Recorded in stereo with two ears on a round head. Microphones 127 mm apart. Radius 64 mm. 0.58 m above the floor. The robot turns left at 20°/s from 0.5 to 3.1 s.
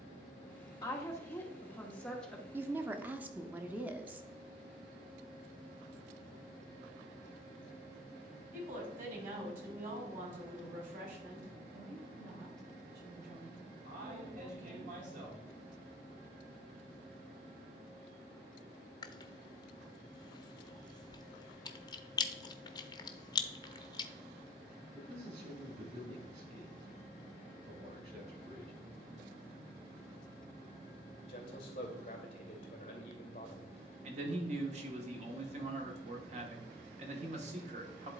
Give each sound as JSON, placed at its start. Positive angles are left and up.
{"t": 0.8, "sound": "a woman speaking", "side_deg": 25, "distance_m": 1.3}
{"t": 2.5, "sound": "a woman speaking", "side_deg": -15, "distance_m": 0.7}
{"t": 8.5, "sound": "a woman speaking", "side_deg": -65, "distance_m": 4.0}
{"t": 11.7, "sound": "a woman speaking", "side_deg": -75, "distance_m": 3.0}
{"t": 13.8, "sound": "a man speaking", "side_deg": -60, "distance_m": 3.0}
{"t": 19.0, "sound": "chewing", "side_deg": 30, "distance_m": 0.6}
{"t": 24.9, "sound": "a man speaking", "side_deg": -50, "distance_m": 4.5}
{"t": 31.2, "sound": "a man speaking", "side_deg": 45, "distance_m": 2.5}
{"t": 34.0, "sound": "a man speaking", "side_deg": -50, "distance_m": 1.7}